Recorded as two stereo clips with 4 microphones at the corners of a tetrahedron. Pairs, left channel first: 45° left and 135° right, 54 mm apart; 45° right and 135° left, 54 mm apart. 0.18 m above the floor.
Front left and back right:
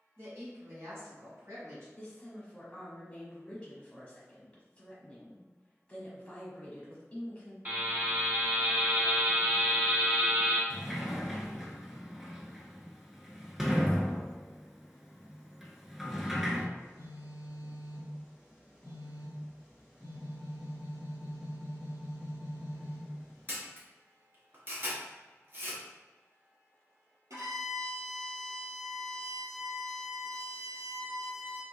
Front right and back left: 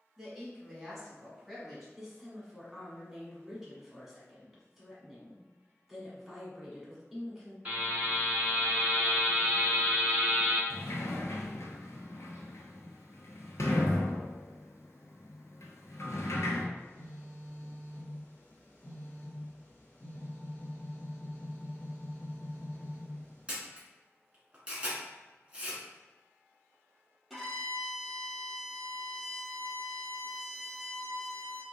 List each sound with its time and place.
0.2 s a woman speaking: 140° right, 1.6 m; by 1.9 s 135° right, 2.5 m
2.0 s a woman speaking: 60° left, 1.2 m
7.7 s a buzzer: straight behind, 1.4 m
10.7 s a sliding door: 50° right, 0.6 m
16.8 s a phone buzzing: 65° right, 1.7 m
23.5 s a camera shutter: 165° right, 1.3 m
27.3 s a violin: 135° right, 1.8 m